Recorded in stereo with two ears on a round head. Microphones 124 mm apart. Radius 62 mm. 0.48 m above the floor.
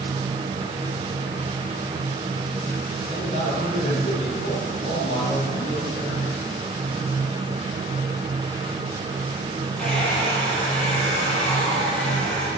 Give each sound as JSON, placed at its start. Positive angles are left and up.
{"t": 3.1, "sound": "a man speaking", "side_deg": 45, "distance_m": 7.5}
{"t": 9.8, "sound": "a hair dryer", "side_deg": 5, "distance_m": 4.5}